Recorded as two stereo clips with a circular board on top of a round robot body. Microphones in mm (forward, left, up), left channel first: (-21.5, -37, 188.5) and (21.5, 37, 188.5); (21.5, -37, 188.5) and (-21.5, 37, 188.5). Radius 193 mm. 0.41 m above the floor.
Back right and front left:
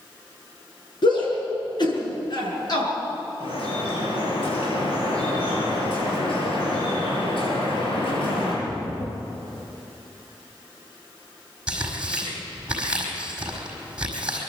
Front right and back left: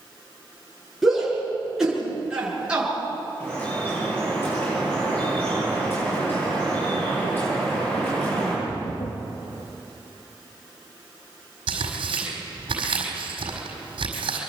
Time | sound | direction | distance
1.0 | a shout | 150° right | 7.5 m
3.4 | dripping | 125° right | 9.5 m
8.7 | knocking | 80° right | 2 m
11.7 | tearing paper | 140° left | 5 m